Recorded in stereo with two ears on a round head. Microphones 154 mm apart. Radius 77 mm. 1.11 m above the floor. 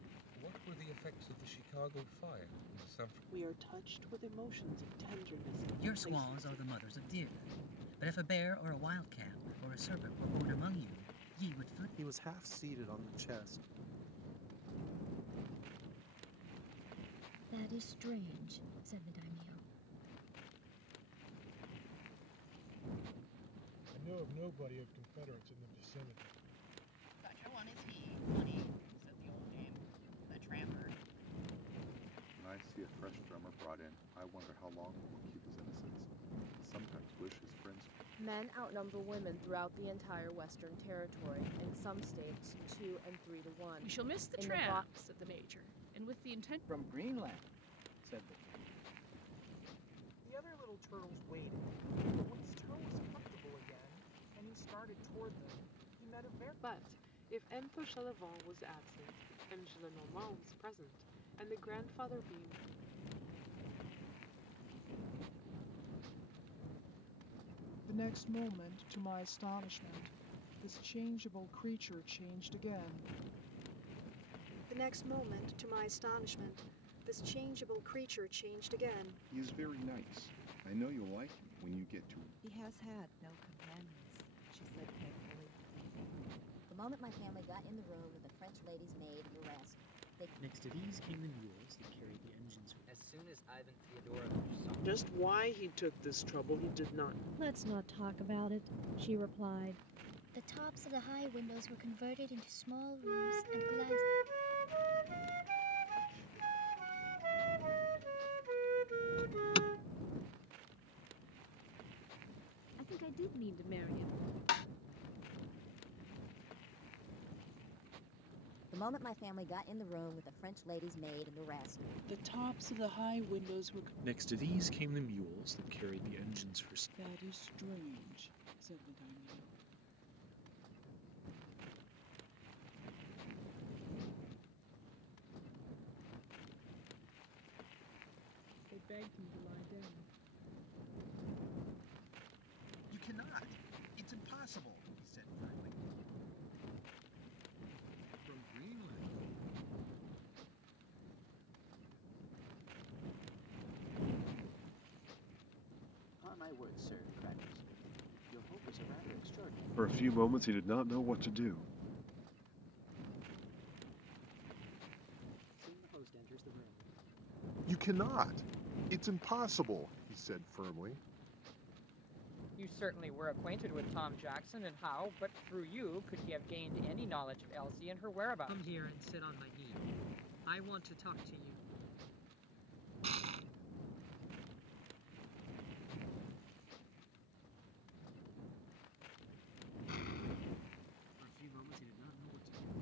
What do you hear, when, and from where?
0.3 s a man speaking: 65° left (ahead or behind)
3.3 s a woman speaking: 30° right (ahead or behind)
5.8 s a man speaking: 75° left (ahead or behind)
12.0 s a man speaking: 15° right (ahead or behind)
17.5 s a woman speaking: 70° right (ahead or behind)
23.9 s a man speaking: 40° right (ahead or behind)
27.2 s a man speaking: 45° left (ahead or behind)
32.4 s a man speaking: centre (ahead or behind)
38.2 s a woman speaking: 20° right (ahead or behind)
43.8 s a woman speaking: 60° right (ahead or behind)
46.7 s a man speaking: 15° right (ahead or behind)
50.2 s a woman speaking: 20° left (ahead or behind)
56.6 s a woman speaking: 5° left (ahead or behind)
67.9 s a woman speaking: 30° left (ahead or behind)
74.7 s a woman speaking: 60° right (ahead or behind)
79.3 s a man speaking: 50° right (ahead or behind)
82.4 s a woman speaking: 5° right (ahead or behind)
86.7 s a woman speaking: 20° right (ahead or behind)
90.4 s a man speaking: 45° right (ahead or behind)
92.9 s a man speaking: 10° right (ahead or behind)
94.8 s a woman speaking: 55° left (ahead or behind)
97.4 s a woman speaking: 40° right (ahead or behind)
100.3 s a woman speaking: 55° right (ahead or behind)
103.0 s a flute: 45° right (ahead or behind)
109.2 s an alarm: 30° left (ahead or behind)
112.8 s a woman speaking: 90° left
114.5 s tapping: 65° left (ahead or behind)
118.7 s a woman speaking: 15° left (ahead or behind)
122.1 s a woman speaking: 40° right (ahead or behind)
124.0 s a man speaking: 60° right (ahead or behind)
127.0 s a woman speaking: 35° right (ahead or behind)
138.7 s a woman speaking: 40° right (ahead or behind)
142.9 s a man speaking: 70° left (ahead or behind)
148.3 s a man speaking: 70° right (ahead or behind)
156.1 s a man speaking: 25° left (ahead or behind)
159.8 s a man speaking: 10° left (ahead or behind)
165.6 s a man speaking: 85° right
167.7 s a man speaking: 15° right (ahead or behind)
172.6 s a woman speaking: 5° left (ahead or behind)
178.5 s a woman speaking: 60° left (ahead or behind)
183.0 s crushing: 35° right (ahead or behind)
189.9 s an explosion: 60° left (ahead or behind)
191.2 s a man speaking: 70° left (ahead or behind)